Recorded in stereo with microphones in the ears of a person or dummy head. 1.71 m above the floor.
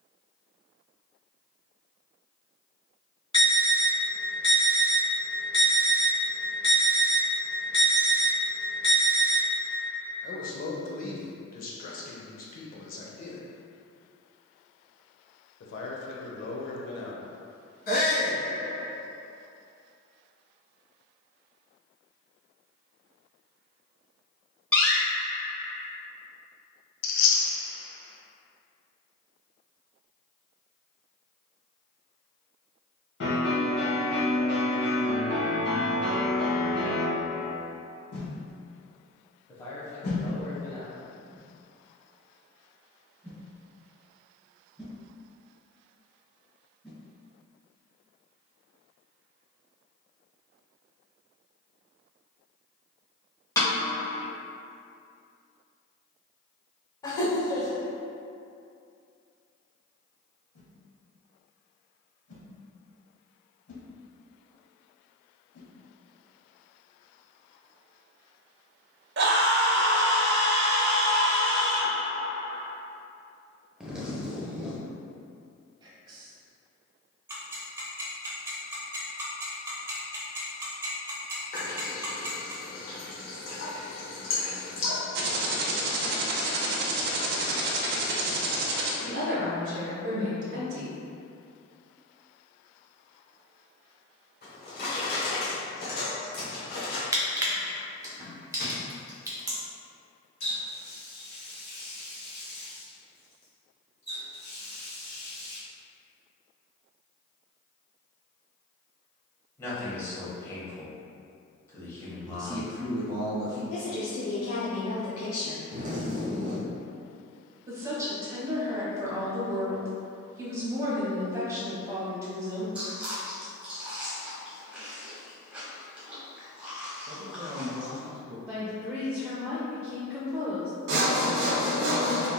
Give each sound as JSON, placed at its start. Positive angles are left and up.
{"t": 3.3, "sound": "an alarm", "side_deg": 30, "distance_m": 1.9}
{"t": 10.2, "sound": "a man speaking", "side_deg": 50, "distance_m": 0.6}
{"t": 15.6, "sound": "a man speaking", "side_deg": 70, "distance_m": 0.7}
{"t": 17.9, "sound": "a shout", "side_deg": 55, "distance_m": 1.5}
{"t": 24.7, "sound": "a door slam", "side_deg": 5, "distance_m": 1.7}
{"t": 27.0, "sound": "chewing", "side_deg": 75, "distance_m": 0.7}
{"t": 33.2, "sound": "a piano", "side_deg": 75, "distance_m": 1.4}
{"t": 38.1, "sound": "a whoosh", "side_deg": 55, "distance_m": 0.8}
{"t": 39.5, "sound": "a man speaking", "side_deg": 20, "distance_m": 0.7}
{"t": 41.3, "sound": "a whoosh", "side_deg": 0, "distance_m": 1.8}
{"t": 53.6, "sound": "a snare drum", "side_deg": 20, "distance_m": 1.1}
{"t": 57.0, "sound": "laughter", "side_deg": 25, "distance_m": 0.8}
{"t": 60.5, "sound": "a whoosh", "side_deg": 85, "distance_m": 1.0}
{"t": 69.2, "sound": "a scream", "side_deg": -65, "distance_m": 0.6}
{"t": 73.8, "sound": "a zipper", "side_deg": -5, "distance_m": 0.6}
{"t": 75.8, "sound": "whispering", "side_deg": -30, "distance_m": 1.0}
{"t": 77.3, "sound": "ticking", "side_deg": -20, "distance_m": 1.0}
{"t": 81.5, "sound": "a running tap", "side_deg": 60, "distance_m": 1.3}
{"t": 85.1, "sound": "typing on a keyboard", "side_deg": -65, "distance_m": 0.6}
{"t": 89.0, "sound": "a woman speaking", "side_deg": -75, "distance_m": 0.8}
{"t": 94.4, "sound": "a drawer", "side_deg": 60, "distance_m": 1.5}
{"t": 97.1, "sound": "crushing", "side_deg": -20, "distance_m": 0.6}
{"t": 98.6, "sound": "a drawer", "side_deg": 65, "distance_m": 2.0}
{"t": 100.4, "sound": "a running tap", "side_deg": 55, "distance_m": 1.6}
{"t": 109.6, "sound": "a man speaking", "side_deg": 15, "distance_m": 1.4}
{"t": 112.2, "sound": "a man speaking", "side_deg": -30, "distance_m": 1.3}
{"t": 113.7, "sound": "a woman speaking", "side_deg": 45, "distance_m": 0.7}
{"t": 115.7, "sound": "a zipper", "side_deg": -40, "distance_m": 0.6}
{"t": 117.7, "sound": "a woman speaking", "side_deg": -20, "distance_m": 1.3}
{"t": 122.8, "sound": "chewing", "side_deg": -5, "distance_m": 0.9}
{"t": 127.1, "sound": "a man speaking", "side_deg": -40, "distance_m": 0.5}
{"t": 128.5, "sound": "a woman speaking", "side_deg": -10, "distance_m": 0.6}
{"t": 130.9, "sound": "sawing", "side_deg": -70, "distance_m": 0.8}